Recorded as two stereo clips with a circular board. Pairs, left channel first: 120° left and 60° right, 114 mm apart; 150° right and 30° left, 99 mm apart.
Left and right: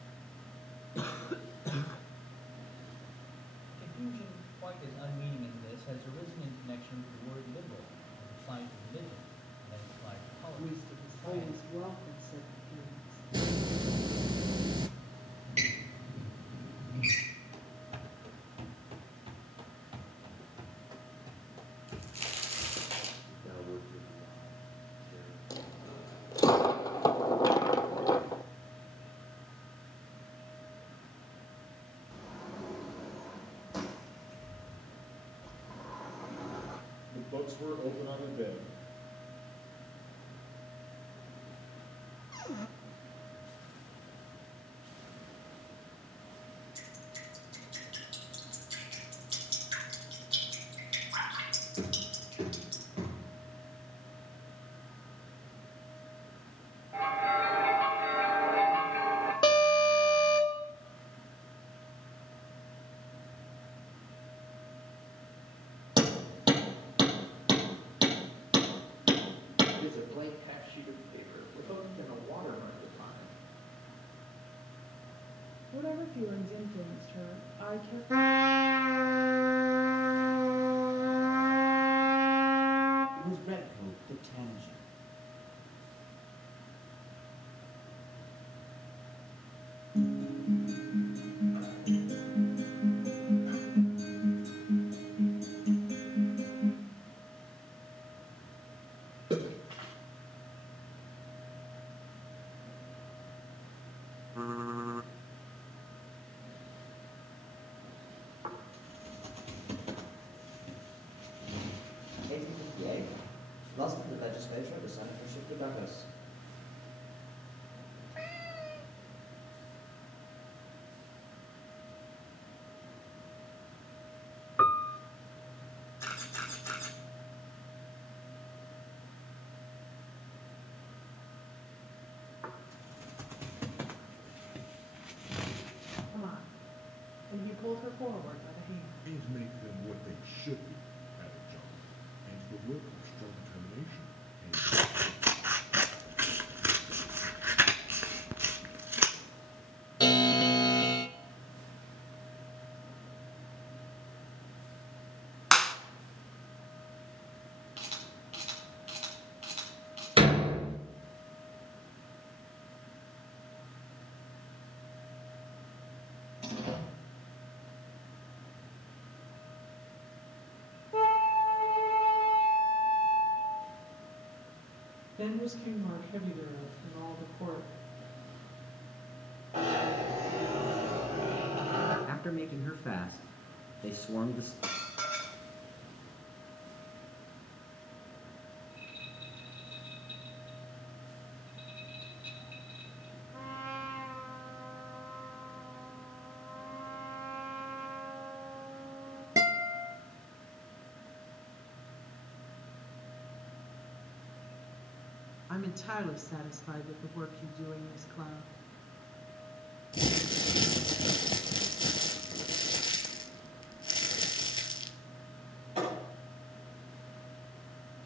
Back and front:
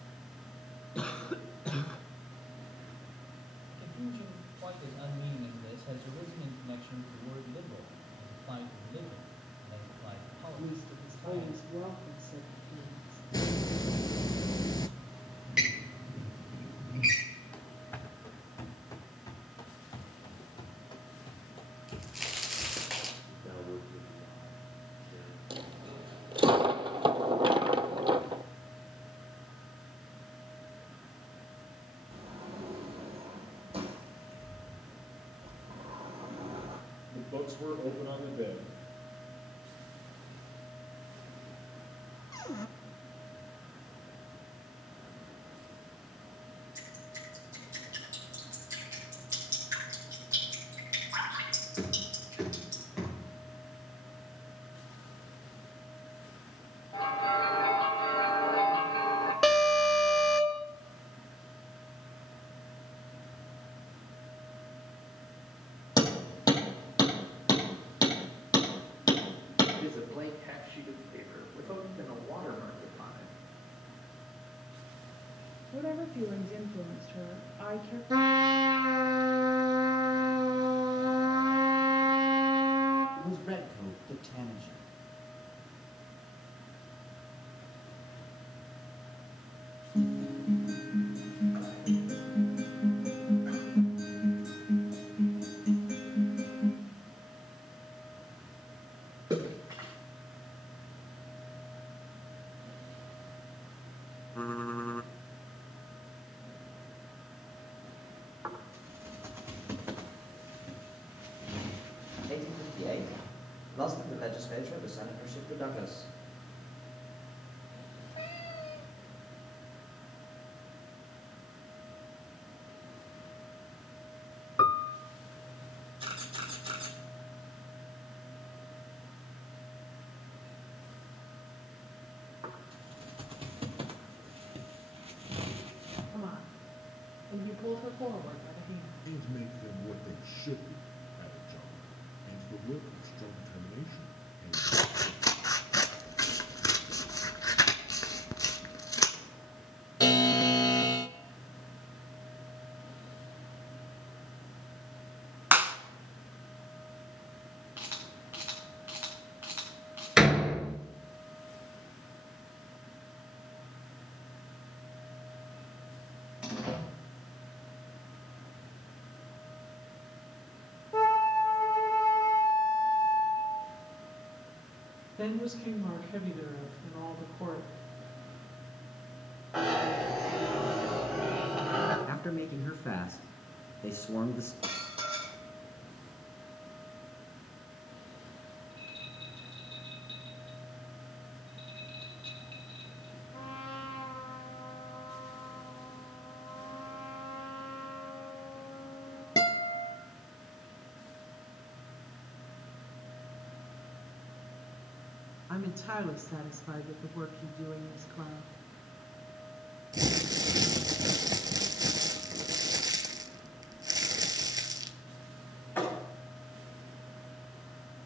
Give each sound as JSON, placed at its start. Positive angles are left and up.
{"t": 0.9, "sound": "a cough", "azimuth_deg": 145, "distance_m": 1.1}
{"t": 3.7, "sound": "a man speaking", "azimuth_deg": 45, "distance_m": 4.0}
{"t": 10.6, "sound": "a woman speaking", "azimuth_deg": 10, "distance_m": 4.0}
{"t": 13.3, "sound": "a hiss", "azimuth_deg": -105, "distance_m": 0.6}
{"t": 15.0, "sound": "a squeak", "azimuth_deg": -55, "distance_m": 8.0}
{"t": 17.5, "sound": "running footsteps", "azimuth_deg": -75, "distance_m": 1.7}
{"t": 21.9, "sound": "a crack", "azimuth_deg": -55, "distance_m": 2.5}
{"t": 23.3, "sound": "a man speaking", "azimuth_deg": -20, "distance_m": 5.5}
{"t": 25.5, "sound": "a dropped coin", "azimuth_deg": 65, "distance_m": 0.7}
{"t": 32.1, "sound": "a sliding door", "azimuth_deg": 30, "distance_m": 2.0}
{"t": 37.1, "sound": "a man speaking", "azimuth_deg": -20, "distance_m": 5.0}
{"t": 42.3, "sound": "a cupboard door", "azimuth_deg": 165, "distance_m": 0.7}
{"t": 46.8, "sound": "dripping", "azimuth_deg": -30, "distance_m": 5.5}
{"t": 51.8, "sound": "knocking", "azimuth_deg": -60, "distance_m": 8.5}
{"t": 56.9, "sound": "a bell", "azimuth_deg": -125, "distance_m": 1.9}
{"t": 59.4, "sound": "an alarm", "azimuth_deg": 120, "distance_m": 1.4}
{"t": 66.0, "sound": "hammering", "azimuth_deg": -100, "distance_m": 4.0}
{"t": 69.7, "sound": "a man speaking", "azimuth_deg": -35, "distance_m": 8.5}
{"t": 75.7, "sound": "a woman speaking", "azimuth_deg": -40, "distance_m": 2.5}
{"t": 78.1, "sound": "a trumpet", "azimuth_deg": -5, "distance_m": 1.5}
{"t": 83.2, "sound": "a man speaking", "azimuth_deg": -65, "distance_m": 4.0}
{"t": 89.9, "sound": "a guitar", "azimuth_deg": -55, "distance_m": 7.5}
{"t": 99.3, "sound": "a splash", "azimuth_deg": -25, "distance_m": 5.5}
{"t": 104.3, "sound": "typing on a keyboard", "azimuth_deg": -95, "distance_m": 0.5}
{"t": 108.4, "sound": "footsteps", "azimuth_deg": -30, "distance_m": 3.0}
{"t": 112.3, "sound": "a man speaking", "azimuth_deg": -55, "distance_m": 6.0}
{"t": 117.9, "sound": "a cat meowing", "azimuth_deg": -140, "distance_m": 2.0}
{"t": 124.6, "sound": "a piano", "azimuth_deg": -170, "distance_m": 0.6}
{"t": 126.0, "sound": "a camera shutter", "azimuth_deg": 55, "distance_m": 3.0}
{"t": 132.4, "sound": "footsteps", "azimuth_deg": 0, "distance_m": 3.5}
{"t": 136.1, "sound": "a woman speaking", "azimuth_deg": -15, "distance_m": 3.0}
{"t": 139.1, "sound": "a man speaking", "azimuth_deg": -120, "distance_m": 1.8}
{"t": 144.5, "sound": "scissors", "azimuth_deg": -120, "distance_m": 0.7}
{"t": 150.0, "sound": "a buzzer", "azimuth_deg": 165, "distance_m": 0.5}
{"t": 155.5, "sound": "a clap", "azimuth_deg": 40, "distance_m": 0.8}
{"t": 157.8, "sound": "a camera shutter", "azimuth_deg": -40, "distance_m": 5.0}
{"t": 160.2, "sound": "a door slam", "azimuth_deg": -50, "distance_m": 1.5}
{"t": 166.4, "sound": "a door slam", "azimuth_deg": -50, "distance_m": 8.5}
{"t": 170.9, "sound": "a flute", "azimuth_deg": 155, "distance_m": 1.5}
{"t": 175.2, "sound": "a woman speaking", "azimuth_deg": -55, "distance_m": 5.5}
{"t": 179.5, "sound": "a zipper", "azimuth_deg": -55, "distance_m": 5.5}
{"t": 182.1, "sound": "a man speaking", "azimuth_deg": 175, "distance_m": 1.4}
{"t": 184.6, "sound": "dishes clattering", "azimuth_deg": 15, "distance_m": 3.5}
{"t": 188.7, "sound": "a rattle", "azimuth_deg": 10, "distance_m": 3.5}
{"t": 193.3, "sound": "a trumpet", "azimuth_deg": -125, "distance_m": 2.5}
{"t": 199.4, "sound": "a guitar", "azimuth_deg": -115, "distance_m": 1.7}
{"t": 205.5, "sound": "a woman speaking", "azimuth_deg": 20, "distance_m": 1.6}
{"t": 209.9, "sound": "crumpling", "azimuth_deg": 80, "distance_m": 0.8}
{"t": 215.8, "sound": "a thud", "azimuth_deg": -80, "distance_m": 8.5}